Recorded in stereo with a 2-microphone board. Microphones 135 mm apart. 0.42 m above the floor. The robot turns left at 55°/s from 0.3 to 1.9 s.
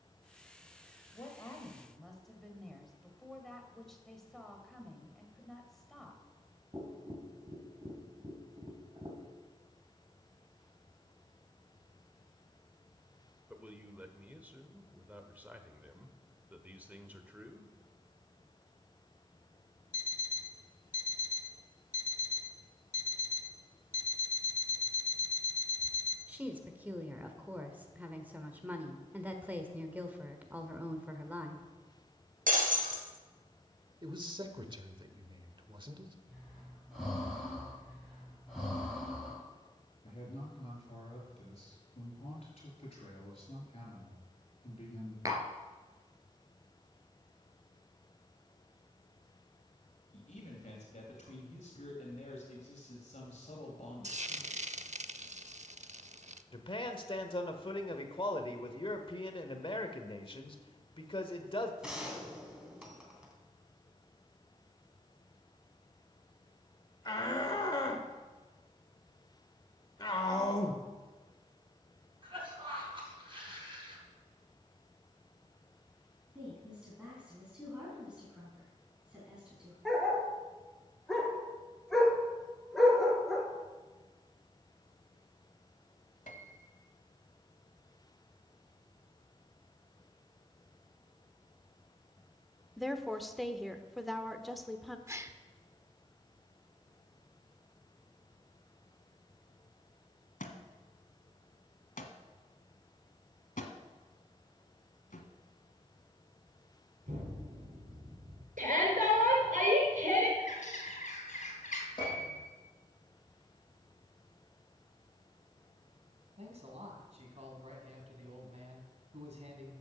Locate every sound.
1.1 s a woman speaking: 45° left, 2 m; by 6.2 s straight ahead, 2 m
6.7 s tapping: 35° right (ahead or behind), 2.5 m
13.5 s a man speaking: 10° right (ahead or behind), 1.3 m
19.9 s an alarm clock: 75° left (ahead or behind), 1.1 m
26.3 s a woman speaking: 15° right (ahead or behind), 1.3 m
32.5 s breaking glass: 85° right, 3 m
34.0 s a man speaking: 35° right (ahead or behind), 1.2 m
36.3 s breathing: centre (ahead or behind), 7.5 m
40.0 s a man speaking: 45° left (ahead or behind), 5.5 m
45.2 s tapping: 25° right (ahead or behind), 1.8 m
50.1 s a man speaking: 60° left (ahead or behind), 2.5 m
54.0 s frying: 60° right (ahead or behind), 0.5 m
56.5 s a man speaking: 40° left (ahead or behind), 1.3 m
61.8 s a gunshot: 5° right (ahead or behind), 2.5 m
67.0 s a shout: 35° left (ahead or behind), 1.1 m
72.2 s a cough: 40° right (ahead or behind), 4 m
76.3 s a woman speaking: 5° right (ahead or behind), 3.5 m
79.8 s a dog barking: centre (ahead or behind), 2.5 m
86.3 s a piano: 70° left (ahead or behind), 1.1 m
92.8 s a woman speaking: centre (ahead or behind), 0.8 m
95.1 s a gasp: 20° right (ahead or behind), 0.7 m
100.4 s a thud: 85° left, 1.5 m
107.1 s an explosion: 75° right (ahead or behind), 4 m
108.6 s a shout: 75° right (ahead or behind), 6 m
110.4 s a bird: 65° left (ahead or behind), 3.5 m
112.0 s a piano: 40° left (ahead or behind), 7 m
116.4 s a man speaking: 55° right (ahead or behind), 3 m